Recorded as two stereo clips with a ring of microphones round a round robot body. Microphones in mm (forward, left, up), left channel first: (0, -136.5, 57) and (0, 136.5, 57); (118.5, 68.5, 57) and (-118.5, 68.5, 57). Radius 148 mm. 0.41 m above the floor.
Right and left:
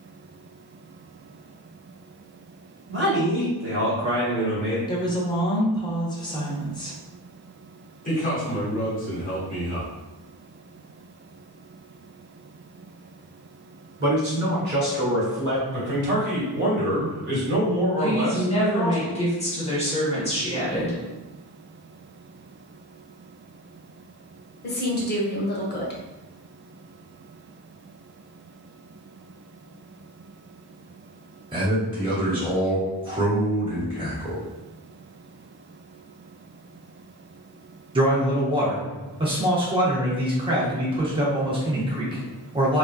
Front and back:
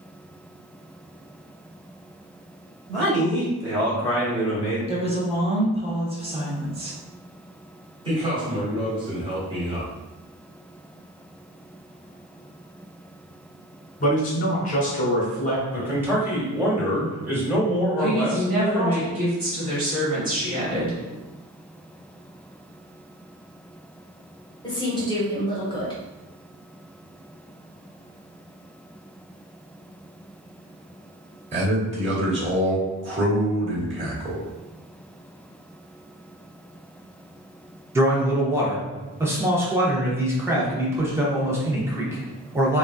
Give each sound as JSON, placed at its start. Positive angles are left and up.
{"t": 2.9, "sound": "a man speaking", "azimuth_deg": 105, "distance_m": 1.8}
{"t": 4.9, "sound": "a woman speaking", "azimuth_deg": -145, "distance_m": 0.9}
{"t": 8.1, "sound": "a man speaking", "azimuth_deg": -125, "distance_m": 1.5}
{"t": 14.0, "sound": "a man speaking", "azimuth_deg": 50, "distance_m": 1.4}
{"t": 15.7, "sound": "a man speaking", "azimuth_deg": 105, "distance_m": 1.8}
{"t": 18.0, "sound": "a woman speaking", "azimuth_deg": -145, "distance_m": 1.6}
{"t": 24.6, "sound": "a woman speaking", "azimuth_deg": -60, "distance_m": 1.0}
{"t": 31.5, "sound": "a man speaking", "azimuth_deg": 145, "distance_m": 1.4}
{"t": 38.0, "sound": "a man speaking", "azimuth_deg": 120, "distance_m": 0.8}